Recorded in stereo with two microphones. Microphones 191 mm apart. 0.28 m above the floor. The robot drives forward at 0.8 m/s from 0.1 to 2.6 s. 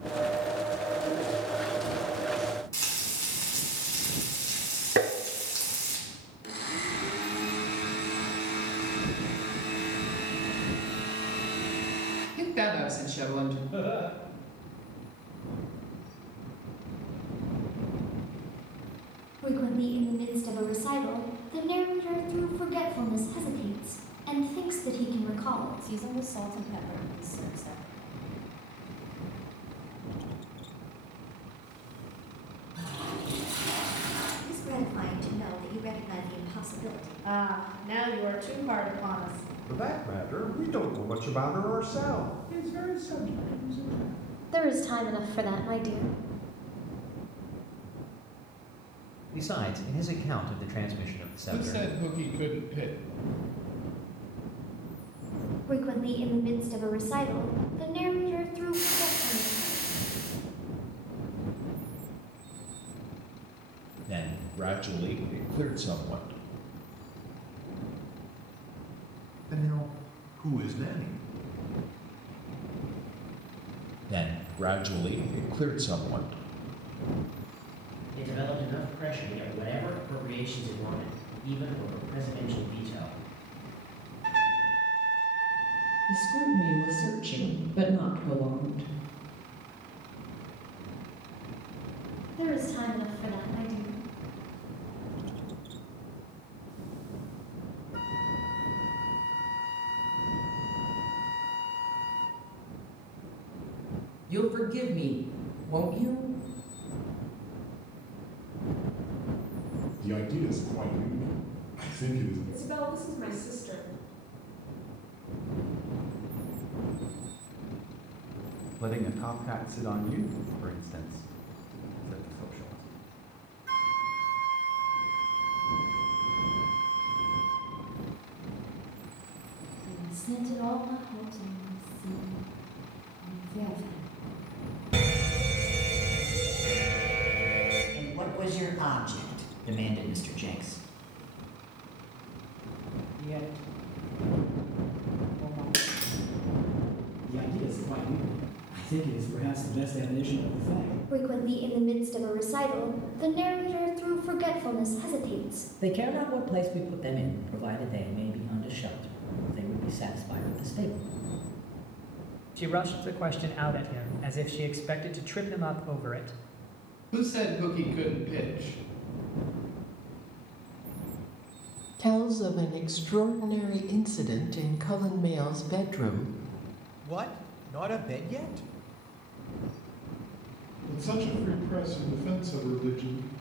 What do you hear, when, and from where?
2.7 s frying: 15° left (ahead or behind), 3.5 m
5.0 s tapping: 75° right (ahead or behind), 0.8 m
6.4 s a blender: 60° left (ahead or behind), 1.3 m
12.4 s a woman speaking: 45° right (ahead or behind), 2.5 m
13.7 s laughter: 30° left (ahead or behind), 1.4 m
19.4 s a woman speaking: 25° left (ahead or behind), 2.5 m
25.8 s a woman speaking: 30° left (ahead or behind), 1.8 m
32.8 s a toilet flushing: 20° right (ahead or behind), 3.5 m
34.4 s a woman speaking: 65° left (ahead or behind), 3 m
37.2 s a woman speaking: 40° right (ahead or behind), 1.7 m
39.7 s a man speaking: 10° left (ahead or behind), 1.4 m
42.5 s a man speaking: 75° left (ahead or behind), 4.5 m
44.5 s a woman speaking: 20° right (ahead or behind), 1.0 m
49.3 s a man speaking: 15° left (ahead or behind), 1.0 m
51.5 s a man speaking: 40° right (ahead or behind), 1.2 m
55.7 s a woman speaking: 5° left (ahead or behind), 2 m
58.7 s frying: 50° left (ahead or behind), 1.2 m
64.1 s a man speaking: 30° right (ahead or behind), 1.1 m
69.5 s a man speaking: 20° right (ahead or behind), 2 m
74.1 s a man speaking: 25° right (ahead or behind), 1.1 m
78.1 s a man speaking: 60° left (ahead or behind), 4 m
84.2 s a trumpet: 70° right (ahead or behind), 0.6 m
86.1 s a woman speaking: 45° left (ahead or behind), 4 m
92.4 s a woman speaking: 35° left (ahead or behind), 3.5 m
97.9 s a flute: 75° left (ahead or behind), 0.5 m
104.3 s a woman speaking: 50° right (ahead or behind), 2.5 m
110.0 s a man speaking: 20° left (ahead or behind), 4.5 m
112.5 s a woman speaking: 45° left (ahead or behind), 3 m
118.8 s a man speaking: 10° left (ahead or behind), 1.4 m
123.7 s a flute: 65° right (ahead or behind), 1.1 m
129.9 s a woman speaking: 60° left (ahead or behind), 2.5 m
134.9 s a fire alarm: 30° right (ahead or behind), 2.5 m
137.9 s a man speaking: 40° left (ahead or behind), 1.8 m
143.2 s a woman speaking: 35° left (ahead or behind), 5 m
145.7 s breaking glass: 10° left (ahead or behind), 3 m
147.3 s a man speaking: 50° left (ahead or behind), 5 m
151.1 s a woman speaking: 20° right (ahead or behind), 1.1 m
155.8 s a man speaking: 45° right (ahead or behind), 1.9 m
162.6 s a man speaking: 10° left (ahead or behind), 1.0 m
167.1 s a man speaking: 45° left (ahead or behind), 2.5 m
172.0 s a woman speaking: 20° left (ahead or behind), 1.0 m
177.0 s a man speaking: 5° right (ahead or behind), 0.9 m
180.9 s a man speaking: 60° left (ahead or behind), 4 m